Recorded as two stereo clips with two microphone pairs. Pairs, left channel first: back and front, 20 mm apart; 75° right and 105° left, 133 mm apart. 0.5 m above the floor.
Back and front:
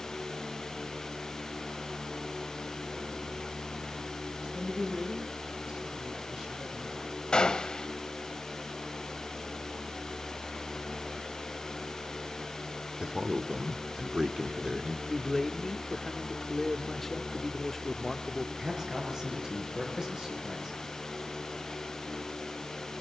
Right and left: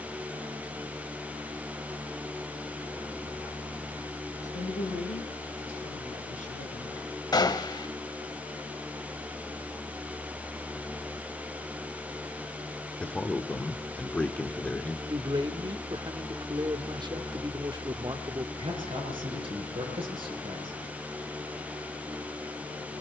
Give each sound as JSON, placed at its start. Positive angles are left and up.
{"t": 4.4, "sound": "a woman speaking", "azimuth_deg": -50, "distance_m": 7.0}
{"t": 7.3, "sound": "a gunshot", "azimuth_deg": -135, "distance_m": 0.8}
{"t": 13.0, "sound": "a man speaking", "azimuth_deg": 0, "distance_m": 1.1}
{"t": 15.1, "sound": "a man speaking", "azimuth_deg": 110, "distance_m": 1.2}
{"t": 18.6, "sound": "a man speaking", "azimuth_deg": 55, "distance_m": 8.0}